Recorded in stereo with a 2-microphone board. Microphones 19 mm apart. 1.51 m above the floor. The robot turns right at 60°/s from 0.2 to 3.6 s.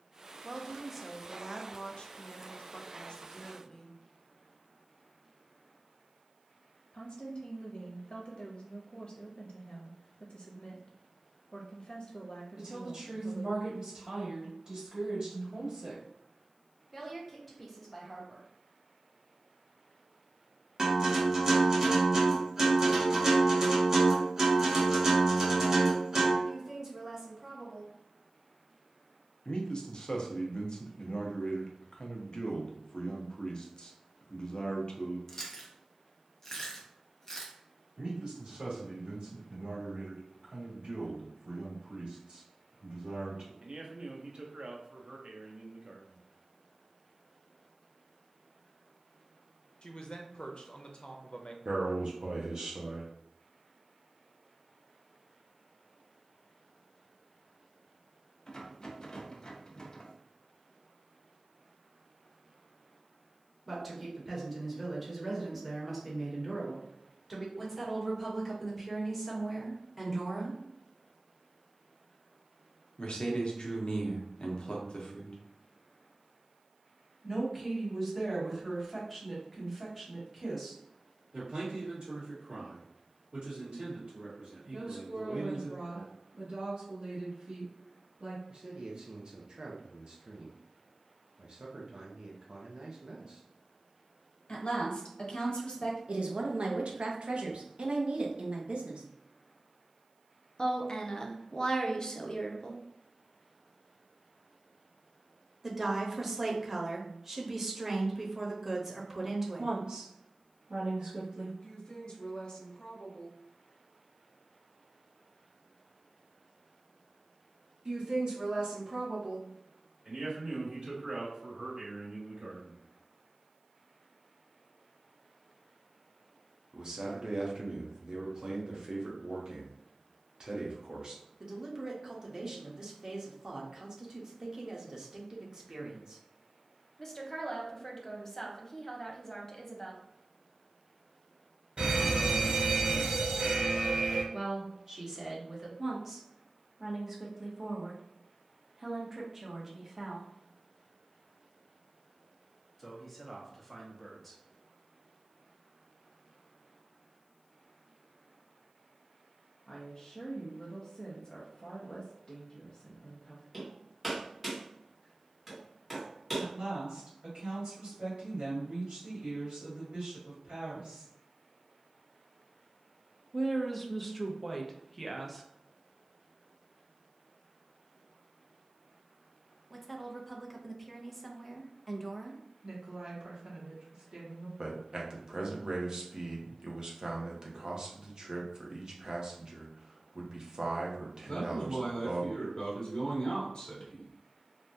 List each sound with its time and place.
0.4 s a woman speaking: 40° right, 0.5 m; by 4.0 s 150° left, 0.5 m
6.9 s a woman speaking: 60° left (ahead or behind), 0.7 m
12.6 s a woman speaking: 50° right (ahead or behind), 1.8 m
16.9 s a woman speaking: 10° left (ahead or behind), 1.1 m
20.8 s a guitar: 30° right (ahead or behind), 0.8 m
26.5 s a woman speaking: 35° right (ahead or behind), 1.3 m
29.4 s a man speaking: 45° left (ahead or behind), 0.6 m
35.3 s chewing: 20° left (ahead or behind), 0.7 m
38.0 s a man speaking: 75° right (ahead or behind), 1.9 m
43.6 s a man speaking: 60° right (ahead or behind), 0.6 m
49.8 s a man speaking: 60° left (ahead or behind), 0.5 m
51.6 s a man speaking: 55° right (ahead or behind), 0.6 m
58.5 s a rattle: 40° left (ahead or behind), 0.5 m
63.7 s a man speaking: centre (ahead or behind), 1.2 m
67.6 s a woman speaking: centre (ahead or behind), 1.2 m
73.0 s a man speaking: 60° left (ahead or behind), 0.8 m
77.2 s a woman speaking: 10° right (ahead or behind), 1.3 m
81.3 s a man speaking: 80° right, 1.8 m
84.7 s a woman speaking: 85° right, 1.1 m
88.5 s a man speaking: 55° right (ahead or behind), 0.6 m
94.5 s a woman speaking: 70° left (ahead or behind), 1.2 m
96.1 s a woman speaking: 85° right, 0.7 m
100.6 s a woman speaking: 35° left (ahead or behind), 0.5 m
105.6 s a woman speaking: 15° right (ahead or behind), 0.8 m
109.6 s a woman speaking: 70° right (ahead or behind), 1.0 m
111.6 s a woman speaking: 45° left (ahead or behind), 0.8 m
117.8 s a woman speaking: 65° right (ahead or behind), 1.0 m
120.0 s a man speaking: 60° right (ahead or behind), 1.8 m
126.7 s a man speaking: 45° right (ahead or behind), 0.9 m
131.4 s a man speaking: 35° right (ahead or behind), 0.8 m
137.0 s a woman speaking: 20° left (ahead or behind), 0.7 m
141.8 s a fire alarm: 60° right (ahead or behind), 1.6 m
144.3 s a woman speaking: 25° right (ahead or behind), 0.9 m
145.8 s a woman speaking: 15° right (ahead or behind), 0.9 m
152.8 s a man speaking: 5° left (ahead or behind), 1.0 m
159.7 s a woman speaking: 35° left (ahead or behind), 0.6 m
163.5 s hammering: 15° right (ahead or behind), 1.3 m
166.4 s a woman speaking: 85° right, 1.8 m
173.3 s a woman speaking: 5° left (ahead or behind), 0.6 m
179.7 s a woman speaking: 5° left (ahead or behind), 0.5 m
182.6 s a woman speaking: 60° right (ahead or behind), 1.1 m
184.6 s a man speaking: 40° right (ahead or behind), 0.8 m
191.3 s a man speaking: 45° left (ahead or behind), 1.0 m